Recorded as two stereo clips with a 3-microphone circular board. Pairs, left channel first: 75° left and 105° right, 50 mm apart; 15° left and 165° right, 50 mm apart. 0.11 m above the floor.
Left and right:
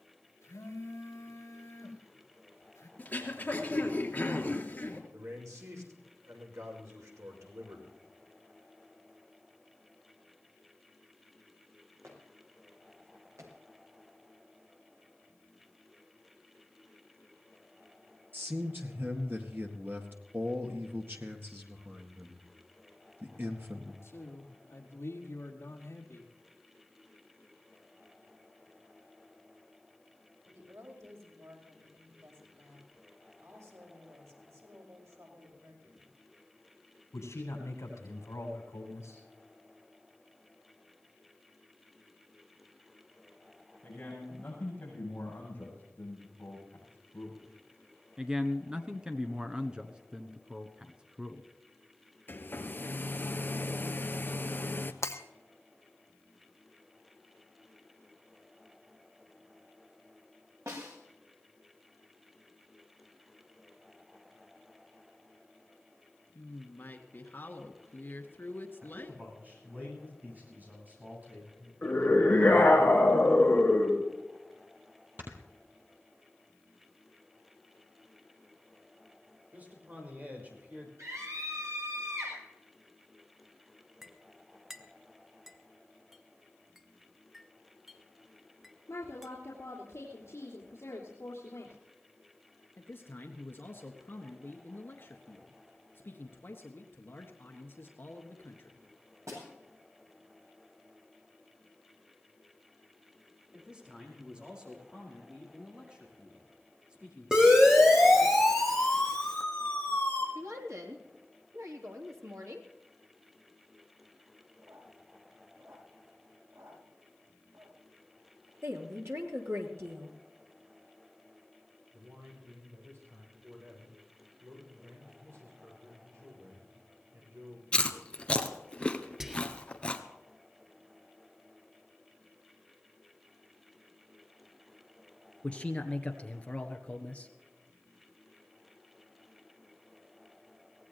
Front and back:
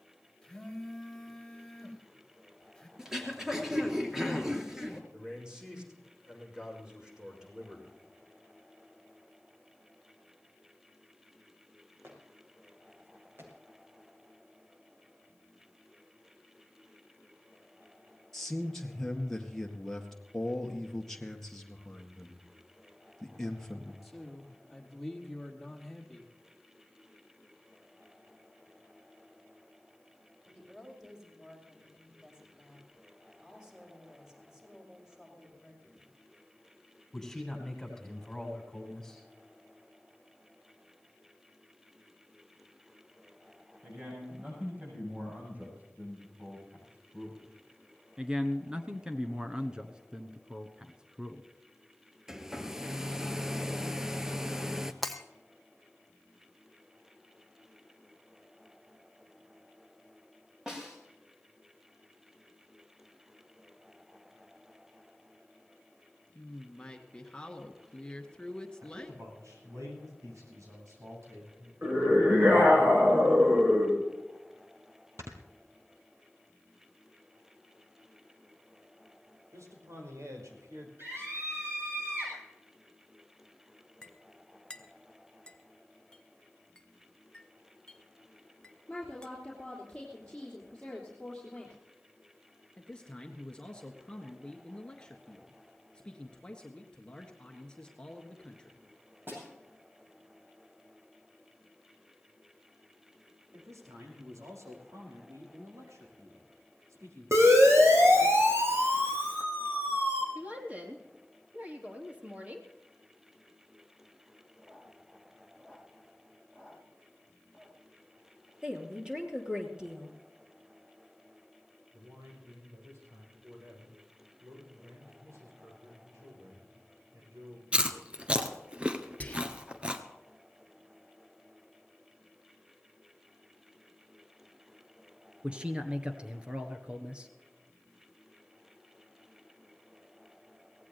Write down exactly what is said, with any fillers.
The rain ceased, and the gardens were restored to liberty. It seemed to him that he had left all evil chances behind him. The infant. So, I believe you are not happy. The early days of work at the Blessed God also realized considerable trouble with Mercury. Would she not make up to him for all her coldness? Again, nothing can be more unjust than to call past cruel. Again, nothing can be more unjust than to call past cruel. Might be hollow clear through its length. A bunch laden with beasties on a small table. Just upon the edge appeared. Martha locked up all the cake and cheese and preserves before she went. At this time, he was also prominently in the lecture field, speaking twice a week to large audiences all over the country. At this time, he was also prominently in the lecture field, speaking to London? Where are you going this morning? They only drink a great deal. The wine being by this time poured out, loaded the lamp of Missus Parker and children, and will. Would she not make up to him for all her coldness?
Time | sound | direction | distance
0.4 | a phone buzzing | 100° left | 5 m
3.0 | throat clearing | 120° left | 2.5 m
5.1 | a man speaking | 90° right | 5.5 m
12.0 | footsteps | 130° right | 5 m
18.3 | a man speaking | 65° right | 2.0 m
24.0 | a man speaking | 105° left | 3.5 m
30.4 | a woman speaking | 85° right | 7 m
37.1 | a man speaking | 100° left | 7.5 m
43.8 | a man speaking | 135° left | 7.5 m
48.2 | a man speaking | 135° right | 1.1 m
52.3 | a hair dryer | 115° left | 0.9 m
55.0 | breaking glass | 105° left | 1.3 m
60.7 | a snare drum | 85° right | 4.5 m
66.3 | a woman speaking | 80° left | 1.7 m
68.8 | a man speaking | 160° right | 9.5 m
71.8 | a scream | 145° left | 8 m
75.2 | snoring | 150° right | 2 m
79.5 | a man speaking | 165° right | 5 m
81.0 | a scream | 125° right | 6 m
84.0 | a clink | 30° right | 0.9 m
88.9 | a woman speaking | 100° left | 3 m
92.8 | a man speaking | 80° left | 1.5 m
99.3 | a snare drum | 115° right | 8.5 m
103.5 | a man speaking | 175° right | 5 m
107.3 | a siren | straight behind | 5 m
110.3 | a woman speaking | 105° right | 3 m
114.6 | a squeak | 95° right | 5.5 m
118.6 | a woman speaking | 90° right | 3 m
121.9 | a man speaking | 145° right | 8.5 m
127.7 | chewing | 135° left | 1.1 m
129.2 | whispering | 30° right | 1.6 m
135.4 | a man speaking | 135° left | 1.5 m